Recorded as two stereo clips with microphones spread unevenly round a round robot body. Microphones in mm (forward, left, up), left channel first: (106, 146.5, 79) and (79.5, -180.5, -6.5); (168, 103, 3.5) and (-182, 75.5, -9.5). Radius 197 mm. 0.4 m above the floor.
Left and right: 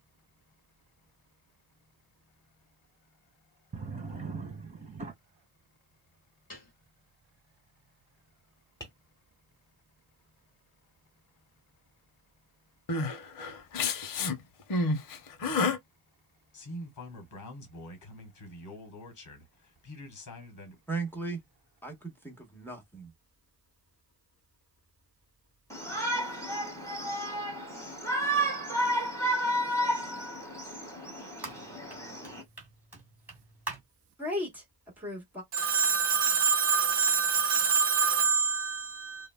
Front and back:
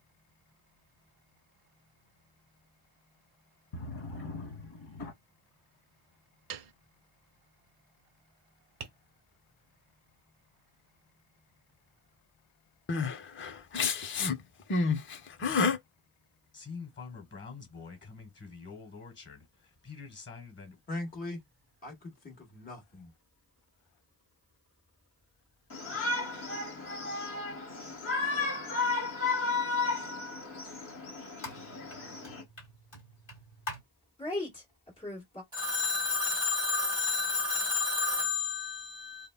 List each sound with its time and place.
3.7 s a drawer: 25° right, 1.3 m
6.5 s a piano: 150° left, 0.5 m
8.8 s tapping: straight behind, 0.9 m
12.9 s crying: 65° left, 0.6 m
16.5 s a man speaking: 55° left, 1.3 m
20.9 s a man speaking: 25° right, 0.9 m
25.7 s a shout: 10° right, 1.4 m
31.4 s typing on a keyboard: 35° right, 1.7 m
34.2 s a woman speaking: 60° right, 1.4 m
35.5 s a phone ringing: 100° right, 1.3 m